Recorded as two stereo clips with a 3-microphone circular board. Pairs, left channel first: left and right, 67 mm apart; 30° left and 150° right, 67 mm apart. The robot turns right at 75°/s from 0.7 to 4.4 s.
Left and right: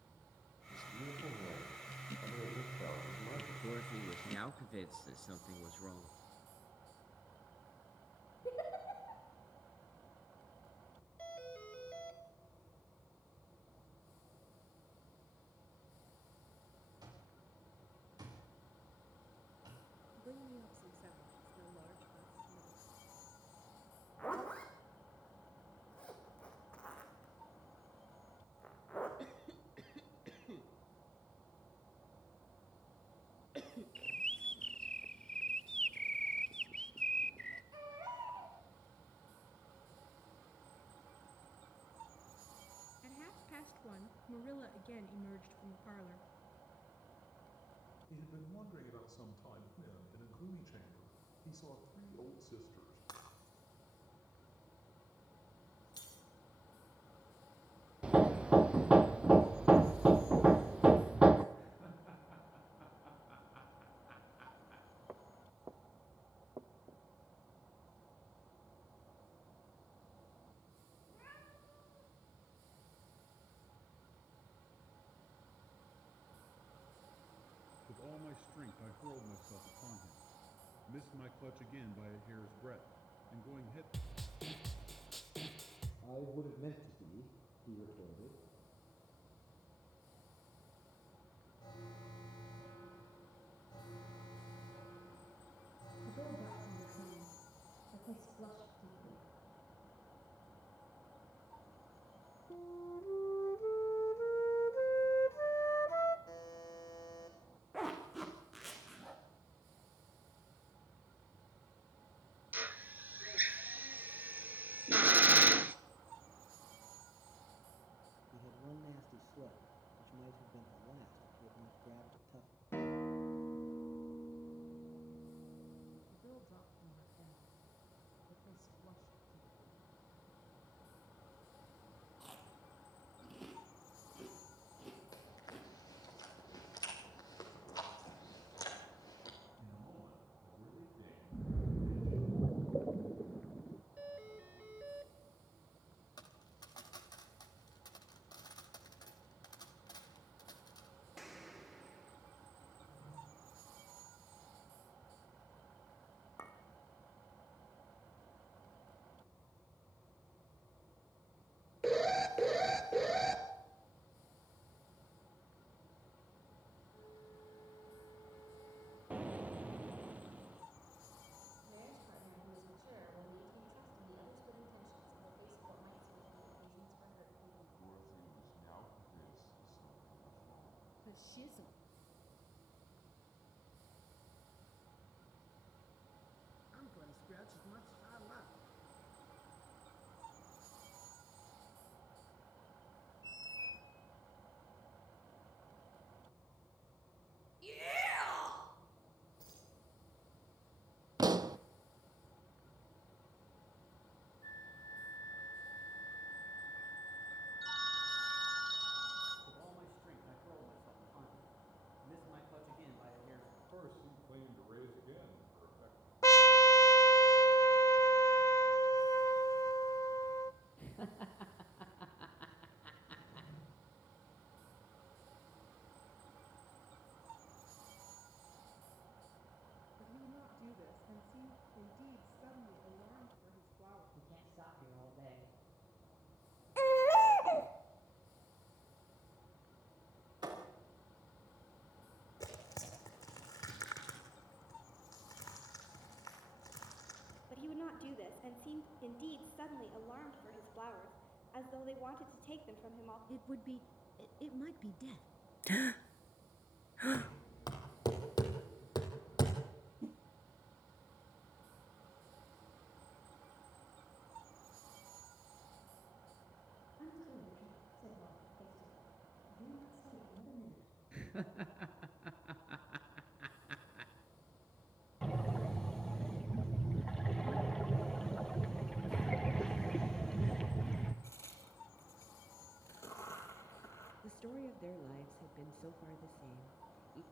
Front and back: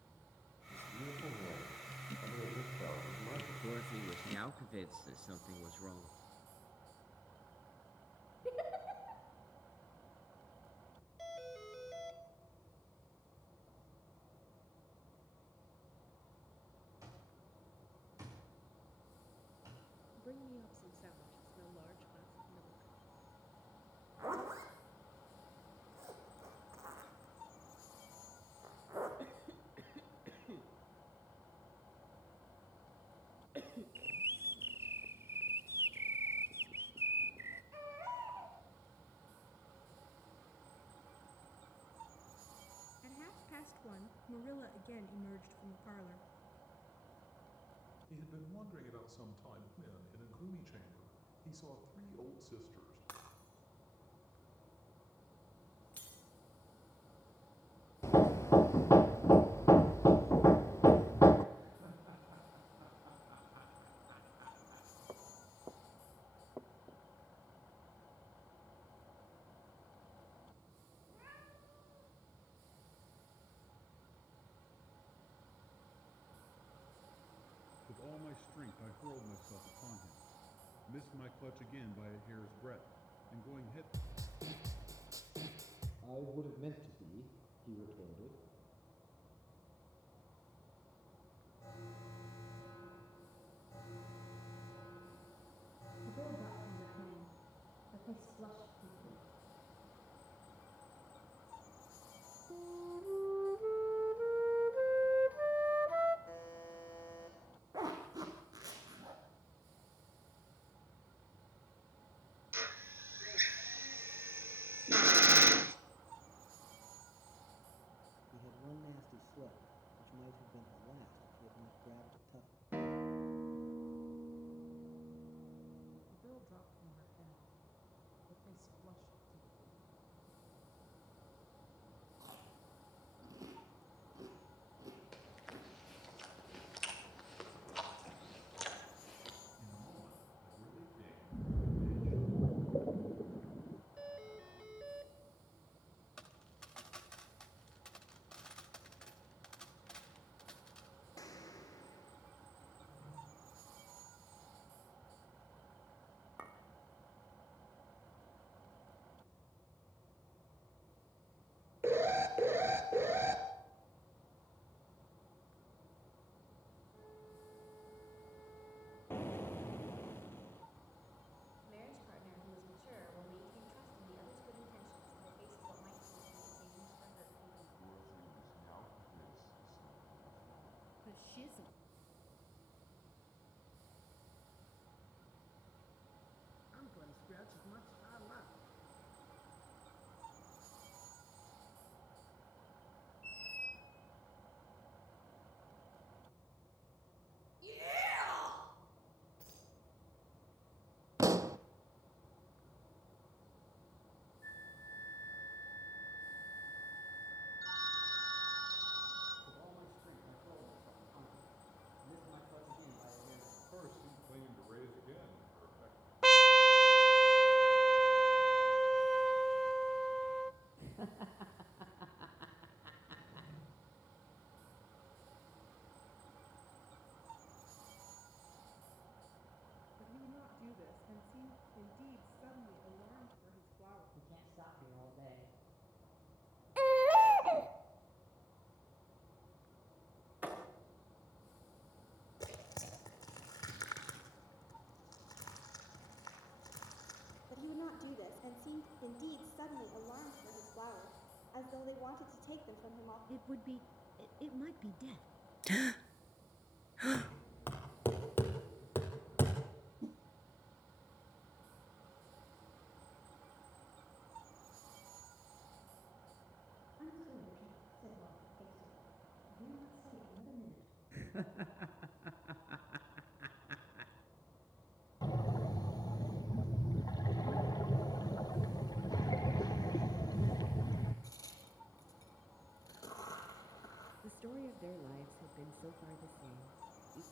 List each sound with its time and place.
0.7 s a man speaking: 105° right, 5 m; by 3.5 s 105° left, 5 m
3.6 s a man speaking: 100° left, 1.1 m; by 6.1 s 160° left, 1.1 m
8.4 s a giggle: 125° left, 5 m
11.2 s a doorbell: 120° left, 2 m
17.0 s an alarm clock: 110° right, 8 m
20.2 s a woman speaking: 45° right, 2 m
24.2 s a zipper: 160° left, 3.5 m
29.2 s a cough: 165° right, 1.4 m
34.0 s a bird: 165° left, 0.6 m
37.7 s a baby crying: 105° right, 5 m
43.0 s a woman speaking: 40° left, 1.4 m
48.1 s a man speaking: 120° left, 5 m
53.1 s breaking glass: 95° left, 6.5 m
58.0 s hammering: 20° right, 0.9 m
61.5 s laughter: straight behind, 7 m
65.1 s footsteps: 150° right, 1.6 m; by 67.0 s 55° right, 1.3 m
71.1 s a cat meowing: 150° left, 6 m
77.9 s a man speaking: 30° right, 1.5 m
83.9 s a snare drum: 175° left, 1.5 m
86.0 s a man speaking: 130° left, 3.5 m
91.6 s an alarm: 75° left, 7.5 m
96.1 s a woman speaking: 105° left, 6 m
102.5 s a flute: 140° left, 0.7 m
106.3 s a buzzer: 90° left, 5.5 m
107.7 s a zipper: straight behind, 4 m
112.5 s a drill: 135° right, 0.5 m
118.3 s a man speaking: 120° right, 2.5 m
122.7 s a guitar: 145° left, 4.5 m
126.1 s a woman speaking: 115° left, 4 m
132.2 s chewing: straight behind, 3.5 m
135.1 s chewing: 115° left, 5 m
139.6 s a man speaking: 75° right, 9.5 m
141.3 s a splash: 25° left, 0.8 m
144.0 s a doorbell: 105° right, 1.9 m
146.2 s a dropped coin: 110° left, 3 m
151.2 s an explosion: 5° right, 1.9 m
152.6 s a drawer: 80° left, 6.5 m
156.4 s a clink: 135° left, 2.5 m
161.8 s an alarm: 175° left, 2.5 m
166.9 s a flute: 115° left, 9.5 m
169.1 s an explosion: 25° right, 1.3 m
171.7 s a woman speaking: 70° right, 7.5 m
177.8 s a man speaking: 60° left, 4.5 m
181.1 s a woman speaking: 80° left, 2.5 m
186.7 s a man speaking: 10° left, 1.7 m
193.2 s a squeak: 95° left, 1.6 m
197.6 s a shout: 175° left, 5 m
199.4 s keys jangling: 100° left, 9 m
201.2 s a pop: 115° right, 0.6 m
204.4 s a flute: 95° left, 7.5 m
207.6 s a phone ringing: 175° left, 2.5 m
209.5 s a man speaking: 150° right, 6 m
213.6 s a man speaking: 95° right, 7 m
216.2 s a trumpet: 125° left, 0.6 m
220.8 s laughter: 155° left, 3.5 m
223.1 s a drawer: 125° left, 8.5 m
230.0 s a woman speaking: 110° right, 2 m
234.2 s a man speaking: 130° right, 5 m
236.8 s a baby crying: 140° left, 1.1 m
240.4 s a thud: 85° right, 5 m
242.4 s tearing paper: 60° left, 4 m
247.5 s a woman speaking: 25° left, 3 m
253.3 s a woman speaking: 155° left, 1.1 m
255.6 s a gasp: 105° left, 0.5 m
257.1 s knocking: 85° left, 3 m
260.0 s a whoosh: 145° right, 0.7 m
267.0 s a woman speaking: 140° left, 7.5 m
271.1 s laughter: 155° right, 1.8 m
275.2 s breathing: 10° left, 1.2 m
281.2 s a crack: 50° left, 3 m
284.2 s a woman speaking: 155° left, 1.6 m